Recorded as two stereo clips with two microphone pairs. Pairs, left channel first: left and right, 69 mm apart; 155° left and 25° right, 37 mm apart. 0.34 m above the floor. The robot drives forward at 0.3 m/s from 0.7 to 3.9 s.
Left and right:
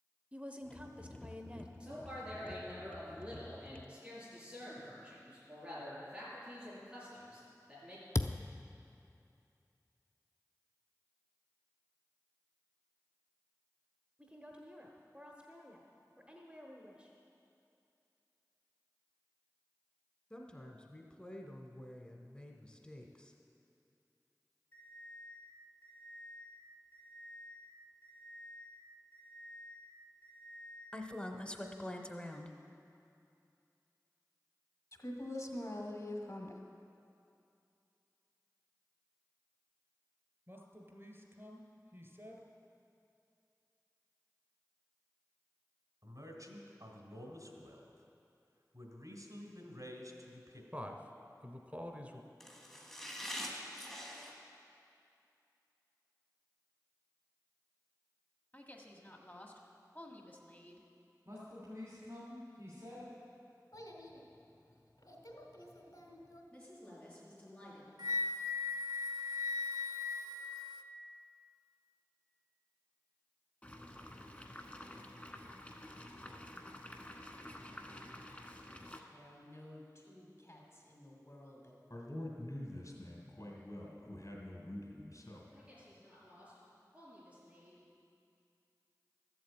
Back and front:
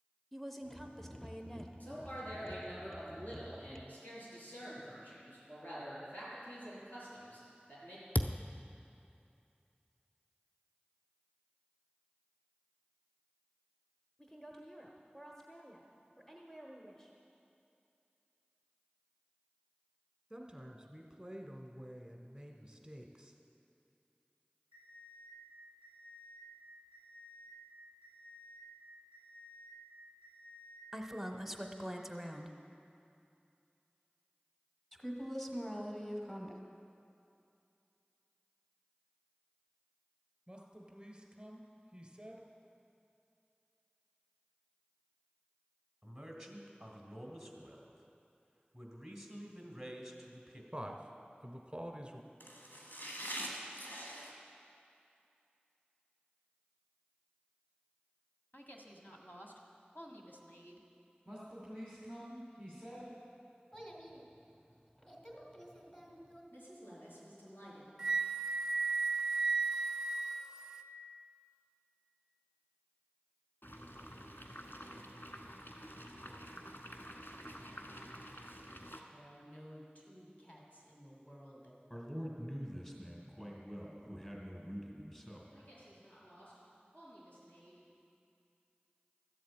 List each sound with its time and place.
0.3 s a woman speaking: 120° right, 0.9 m; by 1.7 s 150° right, 1.0 m
1.8 s a man speaking: 165° right, 5 m; by 8.1 s 170° right, 5.5 m
8.2 s a thud: 125° left, 0.6 m
14.2 s a woman speaking: 145° right, 1.0 m
20.3 s a woman speaking: 40° left, 1.0 m
24.7 s an alarm clock: 135° left, 4.5 m
30.9 s a woman speaking: 45° left, 0.9 m
34.9 s a woman speaking: 80° left, 1.5 m
40.5 s a man speaking: 75° right, 1.7 m
46.0 s a man speaking: 110° right, 2.0 m
50.7 s a man speaking: 45° right, 0.9 m
52.4 s chopping: 170° left, 1.8 m
58.5 s a woman speaking: 145° left, 1.7 m
61.2 s a man speaking: 135° right, 3 m
63.7 s a child speaking: 95° left, 2 m
66.5 s a woman speaking: 155° left, 4.5 m
68.0 s a flute: 95° right, 0.6 m
73.6 s boiling: 160° left, 1.1 m
79.1 s a woman speaking: 120° left, 2.5 m
81.9 s a man speaking: 85° left, 2.5 m
85.5 s a woman speaking: 165° right, 6 m